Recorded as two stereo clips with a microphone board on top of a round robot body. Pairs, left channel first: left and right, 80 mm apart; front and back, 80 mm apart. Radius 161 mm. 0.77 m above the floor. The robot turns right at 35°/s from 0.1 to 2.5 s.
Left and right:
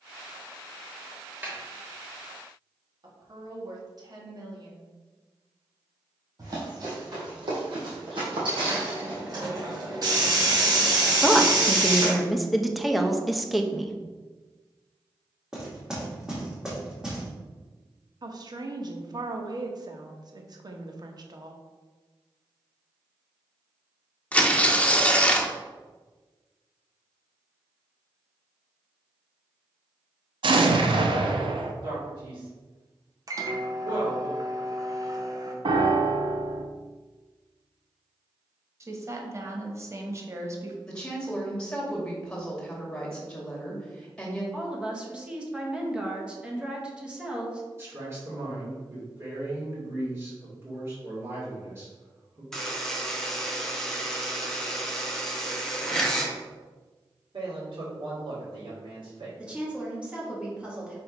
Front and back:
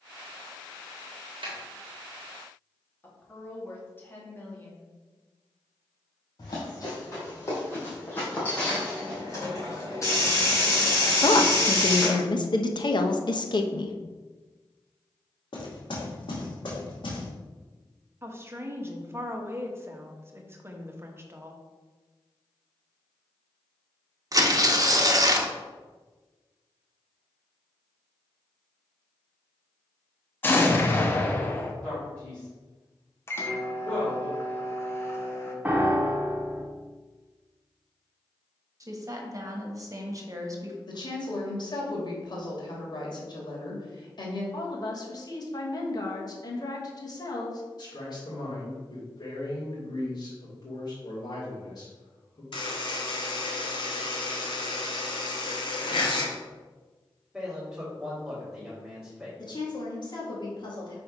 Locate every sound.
1.4 s a snare drum: 160° right, 1.0 m; by 1.6 s 155° right, 1.0 m
3.0 s a woman speaking: 60° right, 2 m
6.4 s running footsteps: 40° right, 2.5 m; by 9.2 s 80° right, 2.5 m
8.7 s a hiss: 50° right, 2.5 m
11.2 s a woman speaking: straight ahead, 0.9 m
15.5 s knocking: 10° right, 2 m
18.2 s a woman speaking: 120° right, 1.1 m
24.3 s tearing paper: 160° left, 1.0 m
30.4 s an explosion: 65° right, 0.7 m
31.8 s a man speaking: 65° right, 2.5 m
33.3 s a microwave: 55° right, 1.2 m
35.6 s a piano: 110° right, 0.9 m
38.8 s a woman speaking: 140° right, 1.5 m
40.9 s a woman speaking: 10° left, 2.5 m
44.5 s a woman speaking: 15° right, 1.5 m
47.8 s a man speaking: 30° right, 2.5 m
52.5 s a buzzer: 5° left, 1.8 m
57.3 s a man speaking: 95° right, 2.5 m
59.4 s a woman speaking: 15° right, 2.5 m